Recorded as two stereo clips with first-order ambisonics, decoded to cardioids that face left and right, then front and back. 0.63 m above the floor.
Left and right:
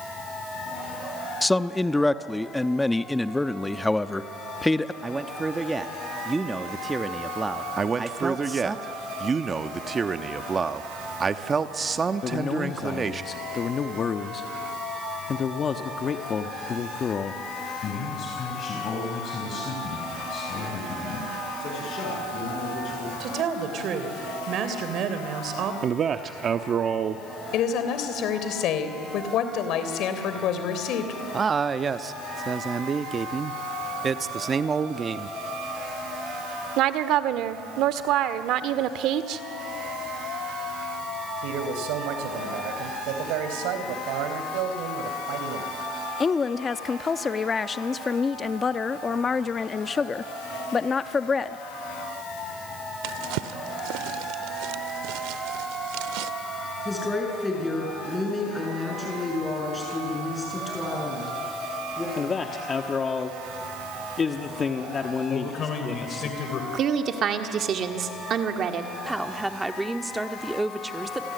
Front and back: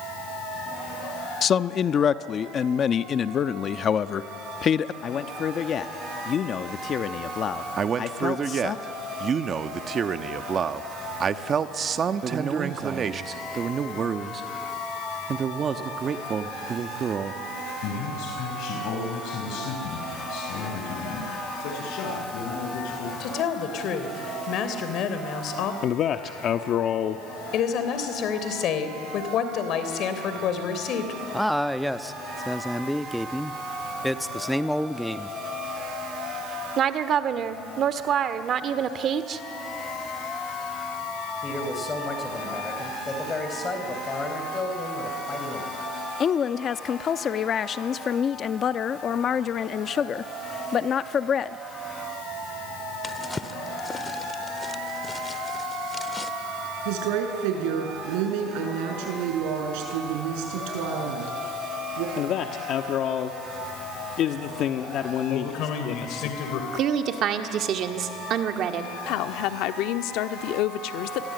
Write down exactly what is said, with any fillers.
Some indirectly and many inadvertently, however, paid... I went further yet. You know the tyranny of love. I went I further yet. Some... You know the tyranny of love. I felt some there tender no inclination. There were no worries. And there was a grateful little girl. To tell the truth, Master Meadowmouse often... And that, after all... It is unnecessary to say with what delight Sandford was received. Ah, yes, says Andy, gaping. It's the same old game. Neither governor, nor squire, not even a page? Peter was so much of an American that the very sight of a foreigner filled him with a fighting love. England has compulsory rations for meat and butter or margarine and sugar, but not for bread. His great figure looming unnaturally large through the misty twilight. And that, after all, is the thing that one needs. Overcoming the instinctive... Clearly defined decisions, unregretted. How have Irene started the overtures that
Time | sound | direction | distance
1.4 | a man speaking | 10° left | 0.6 m
5.0 | a man speaking | 25° right | 0.8 m
7.8 | a man speaking | 140° right | 0.9 m
12.2 | a man speaking | 140° left | 1.0 m
17.8 | a man speaking | 30° left | 5.5 m
21.6 | a man speaking | 30° left | 9 m
23.2 | a woman speaking | 45° right | 3 m
25.8 | a man speaking | 40° right | 0.8 m
27.5 | a woman speaking | 45° left | 3 m
31.3 | a man speaking | 90° right | 0.6 m
36.8 | a woman speaking | 125° right | 1.3 m
41.4 | a man speaking | 75° right | 3.5 m
46.2 | a woman speaking | 30° left | 0.6 m
53.0 | a drawer | 75° right | 1.0 m
56.9 | a woman speaking | 170° left | 7 m
62.2 | a man speaking | 25° left | 1.2 m
65.3 | a man speaking | 30° left | 3 m
66.7 | a woman speaking | 140° right | 1.9 m
69.1 | a woman speaking | 10° right | 1.2 m